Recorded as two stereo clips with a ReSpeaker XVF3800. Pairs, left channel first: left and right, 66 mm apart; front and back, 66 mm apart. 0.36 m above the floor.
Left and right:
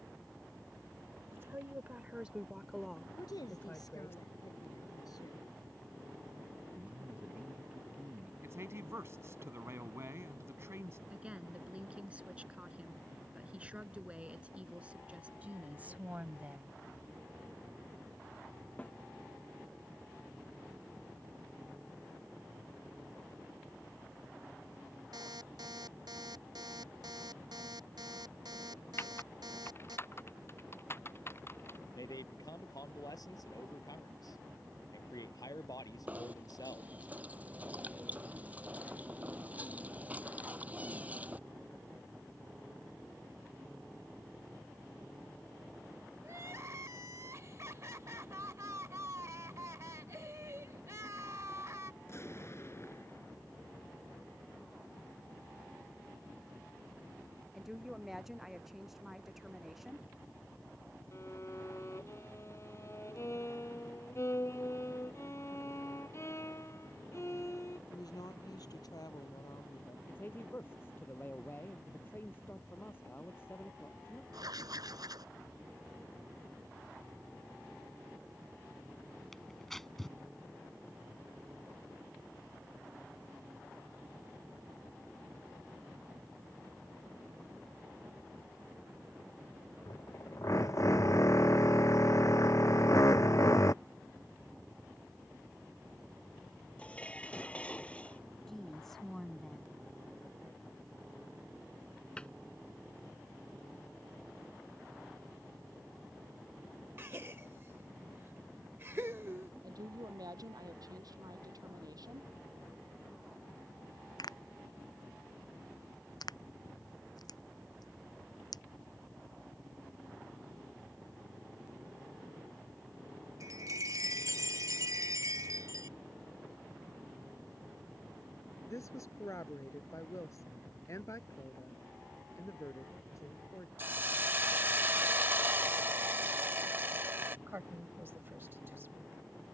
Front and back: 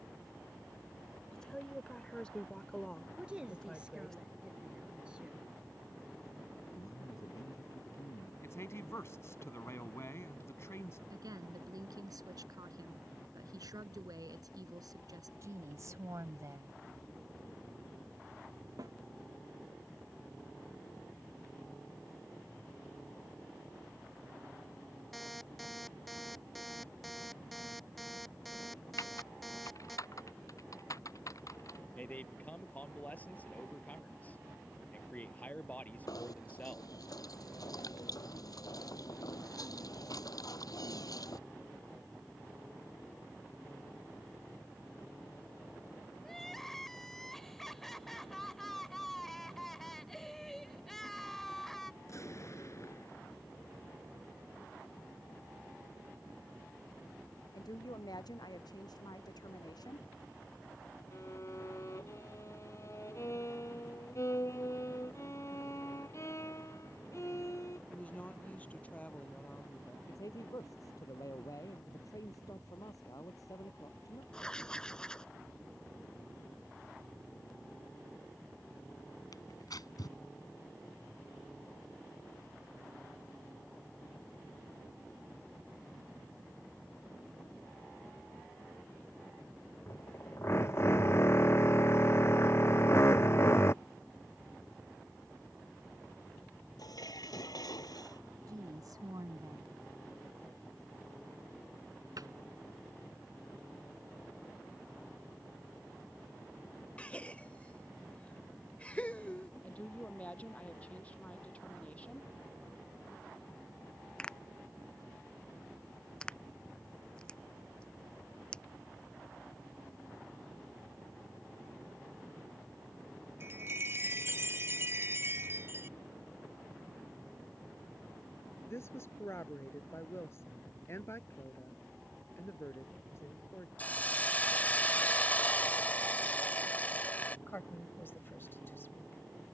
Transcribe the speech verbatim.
I'll tell you about her as we walk along. What is this Scarlet? It's eighty versts to the railway and the trains. Again, the blinking switch caught him, but he shrugged away its evil suggestion. Demons swarm there. May they become convalescents and overcomers, and create higher bodies for themselves. And do you imagine I have changed my determination? It is northeast you're traveling around with them. It's eighty versts to the railway, and the trains start from Moscow at seven o'clock tonight. Sworn then. And do you imagine I have changed my determination? This was corroborated by Wilson and by Clodagh, and the verdict was in accordance. Carton was the first to speak.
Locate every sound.
1.3 s a woman speaking: 70° right; by 4.2 s 75° left
3.1 s a woman speaking: 105° left
6.7 s a man speaking: 25° right
8.4 s a man speaking: 45° right
11.1 s a woman speaking: 160° right
15.4 s a woman speaking: 155° right
18.8 s a snare drum: 155° left
25.1 s an alarm clock: 90° right
29.0 s typing on a keyboard: 35° left
31.9 s a man speaking: 65° left
36.1 s knocking: 25° right
46.2 s crying: 85° right
52.0 s an explosion: 40° left
57.5 s a woman speaking: 5° right
61.1 s a violin: 45° left
67.9 s a woman speaking: 70° left
70.1 s a man speaking: 30° left
74.3 s writing: 80° right
79.3 s tearing paper: 5° left
89.9 s a drill: 50° left
96.8 s dishes clattering: 15° left
98.5 s a woman speaking: 175° left
102.2 s a cupboard door: 160° left
107.0 s a gasp: 60° right
109.6 s a woman speaking: 70° right
114.2 s a pop: 75° left
123.4 s a chime: 125° right
128.7 s a woman speaking: 50° left
133.8 s a hiss: 50° right
137.5 s a woman speaking: 45° right